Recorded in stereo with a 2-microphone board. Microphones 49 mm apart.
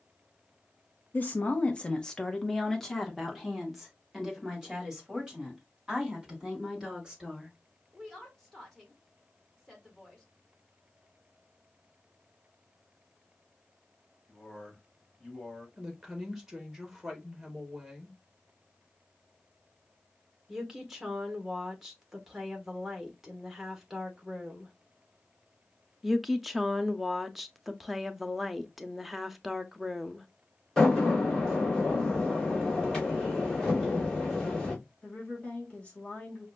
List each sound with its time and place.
1.1 s a woman speaking: 40° left (ahead or behind), 0.6 m; by 7.5 s 10° right (ahead or behind), 3.5 m
7.9 s a woman speaking: 5° left (ahead or behind), 1.9 m
14.3 s a man speaking: centre (ahead or behind), 3 m
15.8 s a woman speaking: 5° right (ahead or behind), 1.6 m
20.5 s a woman speaking: 5° right (ahead or behind), 1.2 m
26.0 s a woman speaking: 5° right (ahead or behind), 0.5 m
30.8 s a door slam: 5° left (ahead or behind), 2.5 m
35.0 s a woman speaking: 25° left (ahead or behind), 2 m